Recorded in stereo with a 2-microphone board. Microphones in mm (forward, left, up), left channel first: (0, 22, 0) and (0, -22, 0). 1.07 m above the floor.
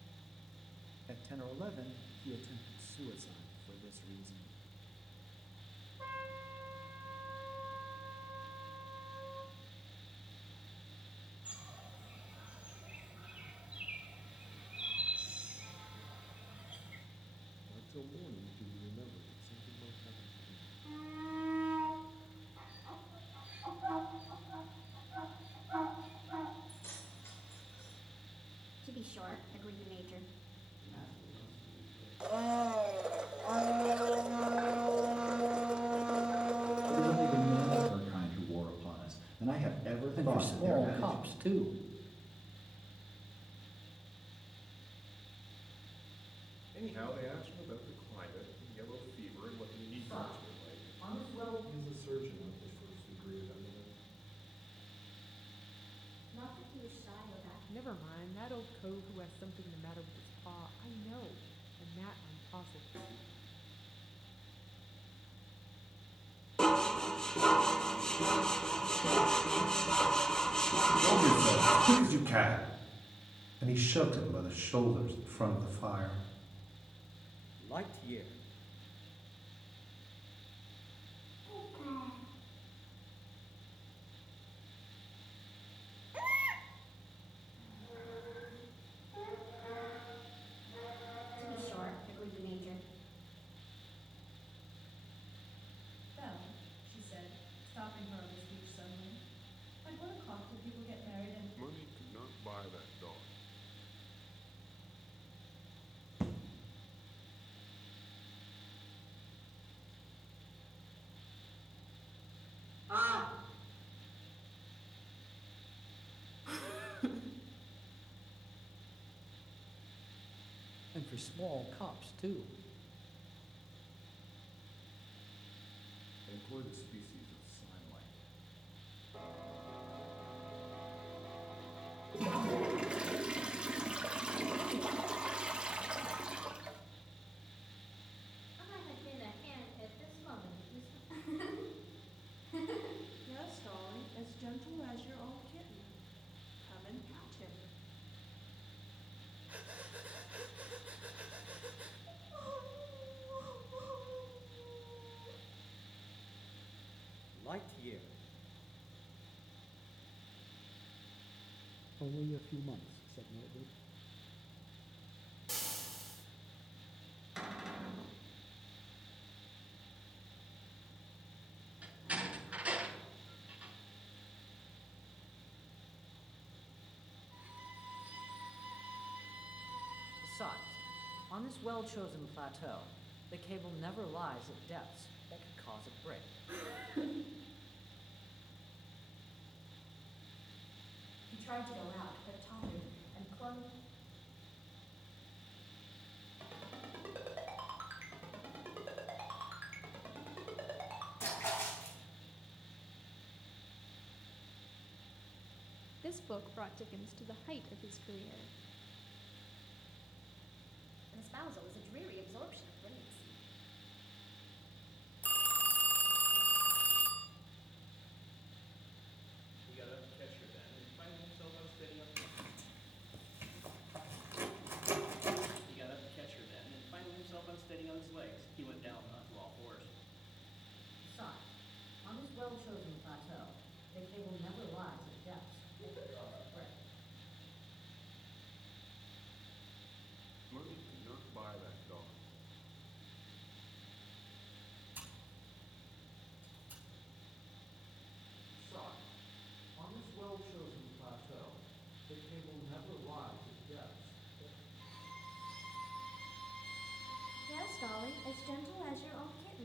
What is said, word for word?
At ten or eleven, he attempted suicide for this reason. Until morning, do you remember that something might happen to him? To be sure, agreed the Major. I don't even know our kind who war upon us, and I have ever and thought that they're small cops too. Anyhow, they asked him about the climate, yellow fever, and what the unique parts were like. Well, he's a surgeon with the first degree of eminence. Not that he was shy of that. Never mind, that old cove who has something the matter with his paw, I know, and that I'm positive. Hold yourself as quick as you can. And he shoved him by the shoulders in front of the fire. Light year. To be sure, agreed the Major. Belle, she said, stopping her on the speech suddenly. At what o'clock do people get married and... Money could not buy that dog. And for small cops, too. They employed a species of sign I might have been a hand at this moment, Yes, darling, as gentle as your own kitten. Come and pat him. Light year. Only a few months, said Mildred. Besides, on this well-chosen plateau, the cable never lies at depths that could cause a break. He tried to go out, but tottered and clung. This book brought Dickens to the height of his career. An espousal is a dreary absorption of brilliancy. He got up to catch her then and find himself unsteady up. He got up to catch her then and finding himself unsteady on his legs, he went down onto all fours. Besides, on this well-chosen plateau, the cable never lies at depths that could cause a break. Money could not buy that dog. Besides, on this well-chosen plateau, the cable never lies at depths. Yes, Dolly, as gentle as your own kitten.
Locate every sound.
1.1 s a man speaking: 70° right (ahead or behind), 1.1 m
6.0 s a trumpet: 75° right (ahead or behind), 4.5 m
11.4 s a bird: 30° right (ahead or behind), 1.3 m
17.7 s a man speaking: 80° left, 0.9 m
20.9 s a shout: 40° right (ahead or behind), 3.5 m
26.7 s keys jangling: 75° left (ahead or behind), 3.5 m
28.8 s a woman speaking: 30° right (ahead or behind), 1.9 m
30.8 s a man speaking: 60° left (ahead or behind), 10 m
32.2 s a blender: 20° right (ahead or behind), 0.6 m
36.9 s a man speaking: 20° right (ahead or behind), 1.7 m
40.2 s a man speaking: 40° right (ahead or behind), 1.9 m
46.7 s a man speaking: centre (ahead or behind), 2.0 m
49.9 s a man speaking: 60° left (ahead or behind), 8 m
51.6 s a man speaking: 80° right, 5 m
56.3 s a woman speaking: 80° right, 7.5 m
57.7 s a woman speaking: 50° left (ahead or behind), 0.6 m
63.0 s a snare drum: 50° right (ahead or behind), 3.5 m
66.6 s dishes clattering: 15° left (ahead or behind), 0.7 m
71.0 s a man speaking: 65° right (ahead or behind), 2 m
77.6 s a man speaking: 65° left (ahead or behind), 1.0 m
81.5 s a child speaking: 90° left, 7.5 m
86.1 s a baby crying: 35° right (ahead or behind), 1.1 m
87.6 s a squeak: 60° left (ahead or behind), 9.5 m
91.4 s a woman speaking: 65° left (ahead or behind), 5.5 m
96.2 s a woman speaking: 45° right (ahead or behind), 5.5 m
101.6 s a man speaking: 10° left (ahead or behind), 0.9 m
106.2 s an explosion: 5° right (ahead or behind), 1.1 m
112.9 s a scream: 60° right (ahead or behind), 4 m
116.5 s laughter: centre (ahead or behind), 1.6 m
120.9 s a man speaking: 5° left (ahead or behind), 1.1 m
126.3 s a man speaking: 70° left (ahead or behind), 2.0 m
129.1 s a piano: 20° right (ahead or behind), 2.5 m
132.1 s a toilet flushing: 25° right (ahead or behind), 1.0 m
138.6 s a woman speaking: 30° left (ahead or behind), 5.5 m
141.1 s a giggle: 80° left, 4.5 m
143.3 s a woman speaking: 10° left (ahead or behind), 2.5 m
149.5 s breathing: 40° right (ahead or behind), 1.3 m
152.1 s crying: 60° right (ahead or behind), 2 m
157.3 s a man speaking: 50° left (ahead or behind), 1.0 m
162.0 s a man speaking: 55° left (ahead or behind), 0.5 m
165.5 s frying: 5° left (ahead or behind), 2.5 m
167.4 s a cupboard door: 10° right (ahead or behind), 4 m
171.8 s a door slam: 35° right (ahead or behind), 8 m
177.3 s a violin: 40° right (ahead or behind), 8 m
180.2 s a man speaking: 5° left (ahead or behind), 1.1 m
186.5 s laughter: 70° right (ahead or behind), 4 m
191.3 s a woman speaking: 60° left (ahead or behind), 5 m
192.6 s an explosion: 55° right (ahead or behind), 2 m
196.4 s a ringtone: 55° right (ahead or behind), 3 m
201.2 s a splash: 80° left, 6.5 m
206.0 s a woman speaking: 20° left (ahead or behind), 0.5 m
211.1 s a woman speaking: 80° right, 2 m
215.2 s a phone ringing: 40° left (ahead or behind), 0.7 m
219.7 s a man speaking: 70° left (ahead or behind), 4 m
222.2 s a zipper: 75° right (ahead or behind), 1.8 m
225.7 s a man speaking: 5° right (ahead or behind), 3 m
231.0 s a man speaking: 30° right (ahead or behind), 4.5 m
235.8 s a giggle: 85° left, 5.5 m
240.5 s a man speaking: 60° right (ahead or behind), 2.0 m
244.9 s scissors: 50° right (ahead or behind), 9 m
248.5 s a man speaking: 70° right (ahead or behind), 3.5 m
254.8 s a violin: 20° left (ahead or behind), 5 m
257.5 s a woman speaking: 70° left (ahead or behind), 1.8 m